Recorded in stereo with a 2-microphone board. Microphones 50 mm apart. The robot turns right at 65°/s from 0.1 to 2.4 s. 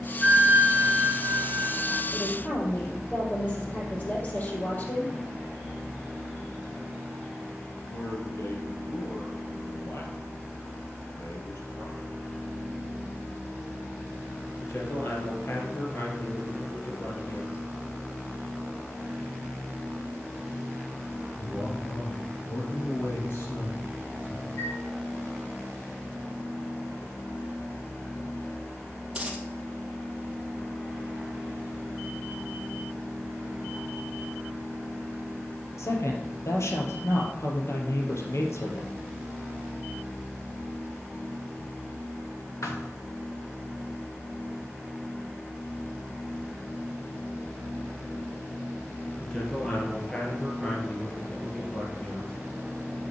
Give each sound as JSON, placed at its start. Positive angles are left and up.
{"t": 0.2, "sound": "a flute", "azimuth_deg": -155, "distance_m": 1.6}
{"t": 2.1, "sound": "a woman speaking", "side_deg": 20, "distance_m": 4.5}
{"t": 7.9, "sound": "a man speaking", "side_deg": 65, "distance_m": 2.5}
{"t": 14.6, "sound": "a man speaking", "side_deg": 55, "distance_m": 3.0}
{"t": 21.4, "sound": "a man speaking", "side_deg": 50, "distance_m": 3.0}
{"t": 24.6, "sound": "a chime", "side_deg": 70, "distance_m": 4.5}
{"t": 29.1, "sound": "a dropped coin", "side_deg": -25, "distance_m": 1.8}
{"t": 35.8, "sound": "a woman speaking", "side_deg": 65, "distance_m": 2.5}
{"t": 42.6, "sound": "a thud", "side_deg": 75, "distance_m": 2.0}
{"t": 49.2, "sound": "a man speaking", "side_deg": 15, "distance_m": 2.5}